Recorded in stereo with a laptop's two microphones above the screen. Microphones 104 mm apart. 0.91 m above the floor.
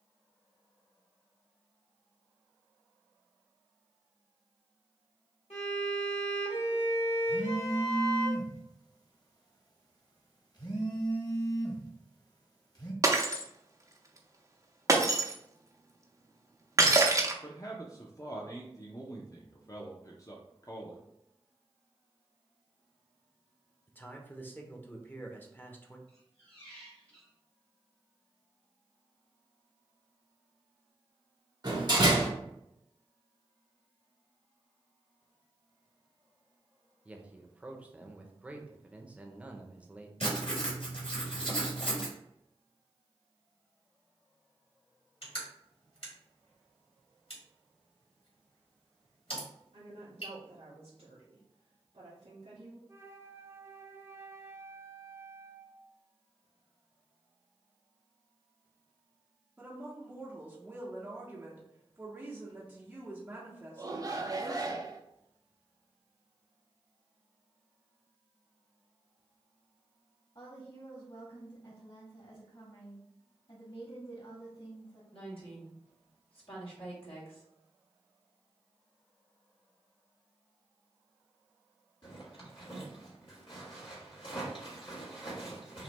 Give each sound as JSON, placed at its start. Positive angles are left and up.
{"t": 5.5, "sound": "a violin", "side_deg": 75, "distance_m": 1.5}
{"t": 7.3, "sound": "a phone buzzing", "side_deg": 40, "distance_m": 0.9}
{"t": 13.0, "sound": "breaking glass", "side_deg": -30, "distance_m": 0.6}
{"t": 17.4, "sound": "a man speaking", "side_deg": 30, "distance_m": 0.5}
{"t": 23.9, "sound": "a man speaking", "side_deg": 15, "distance_m": 0.7}
{"t": 26.1, "sound": "a squeak", "side_deg": 80, "distance_m": 2.0}
{"t": 31.6, "sound": "a door slam", "side_deg": -40, "distance_m": 1.9}
{"t": 37.0, "sound": "a man speaking", "side_deg": -15, "distance_m": 0.7}
{"t": 40.2, "sound": "writing", "side_deg": 65, "distance_m": 1.9}
{"t": 45.2, "sound": "crushing", "side_deg": 65, "distance_m": 2.0}
{"t": 49.7, "sound": "a woman speaking", "side_deg": -70, "distance_m": 1.8}
{"t": 52.9, "sound": "a flute", "side_deg": -25, "distance_m": 0.6}
{"t": 59.6, "sound": "a woman speaking", "side_deg": -15, "distance_m": 0.8}
{"t": 63.8, "sound": "a shout", "side_deg": -35, "distance_m": 0.5}
{"t": 70.3, "sound": "a woman speaking", "side_deg": 55, "distance_m": 1.4}
{"t": 75.1, "sound": "a woman speaking", "side_deg": 60, "distance_m": 1.6}
{"t": 82.0, "sound": "a zipper", "side_deg": 55, "distance_m": 1.6}